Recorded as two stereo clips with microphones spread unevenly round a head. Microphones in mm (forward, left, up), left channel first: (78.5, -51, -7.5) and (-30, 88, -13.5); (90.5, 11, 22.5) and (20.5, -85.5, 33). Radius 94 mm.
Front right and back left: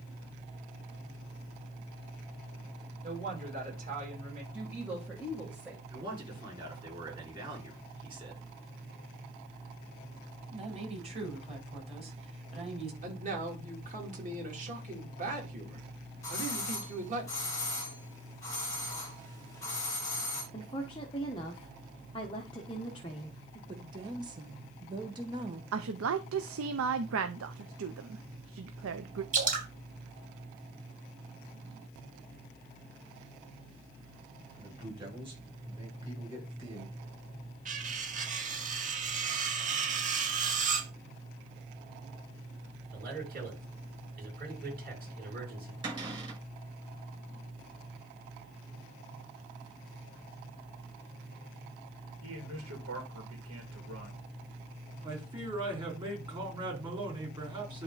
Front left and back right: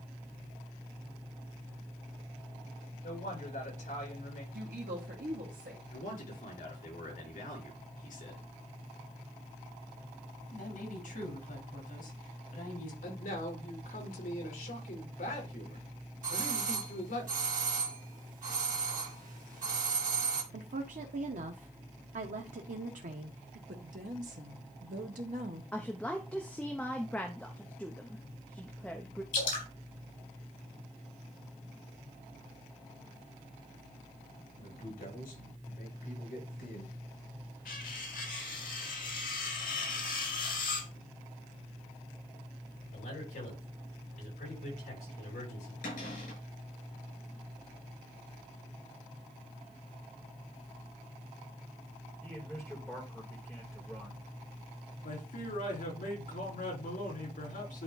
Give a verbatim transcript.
No wonder that Italian remained. Do evil for evil's sake. I wanted to find out if they were of any value, he said. That may be true, replied Porthos, but I am used. And now you come to me in a shocking bad humor. I didn't think you would like. Unfortunately enough, I left it in the train. But dancing, though denounced. I should like to see my granddaughters do them, she declared grimly. The Blue Devils make people get feel. The letter killeth is a pretty good text in emergency. He and Mister Barker began to run. I fear I have made Comrade Maloney perhaps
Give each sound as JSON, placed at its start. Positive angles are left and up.
{"t": 3.0, "sound": "a woman speaking", "azimuth_deg": 85, "distance_m": 5.0}
{"t": 4.5, "sound": "a woman speaking", "azimuth_deg": -150, "distance_m": 2.5}
{"t": 5.9, "sound": "a man speaking", "azimuth_deg": 65, "distance_m": 5.0}
{"t": 10.5, "sound": "a woman speaking", "azimuth_deg": 75, "distance_m": 4.0}
{"t": 13.0, "sound": "a man speaking", "azimuth_deg": 80, "distance_m": 3.0}
{"t": 16.2, "sound": "a doorbell", "azimuth_deg": -125, "distance_m": 2.0}
{"t": 20.5, "sound": "a woman speaking", "azimuth_deg": -120, "distance_m": 1.1}
{"t": 23.7, "sound": "a woman speaking", "azimuth_deg": -165, "distance_m": 1.3}
{"t": 25.7, "sound": "a woman speaking", "azimuth_deg": 135, "distance_m": 0.6}
{"t": 29.3, "sound": "dripping", "azimuth_deg": 85, "distance_m": 3.0}
{"t": 34.6, "sound": "a man speaking", "azimuth_deg": 65, "distance_m": 6.5}
{"t": 37.6, "sound": "cutlery clinking", "azimuth_deg": 85, "distance_m": 1.6}
{"t": 42.9, "sound": "a man speaking", "azimuth_deg": 90, "distance_m": 6.0}
{"t": 45.8, "sound": "a cupboard door", "azimuth_deg": 65, "distance_m": 6.0}
{"t": 52.2, "sound": "a man speaking", "azimuth_deg": 140, "distance_m": 2.5}
{"t": 55.0, "sound": "a man speaking", "azimuth_deg": 65, "distance_m": 4.0}